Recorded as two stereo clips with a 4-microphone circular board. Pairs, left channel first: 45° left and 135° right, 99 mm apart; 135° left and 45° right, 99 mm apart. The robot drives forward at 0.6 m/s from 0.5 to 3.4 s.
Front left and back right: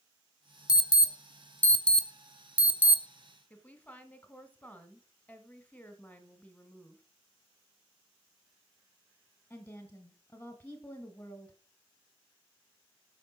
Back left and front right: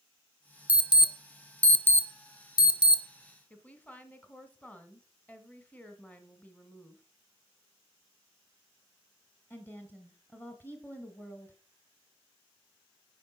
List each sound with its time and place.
0.7 s an alarm: 25° left, 1.0 m; by 3.0 s 160° left, 1.1 m
3.5 s a woman speaking: 90° left, 1.0 m
9.5 s a woman speaking: 85° left, 1.1 m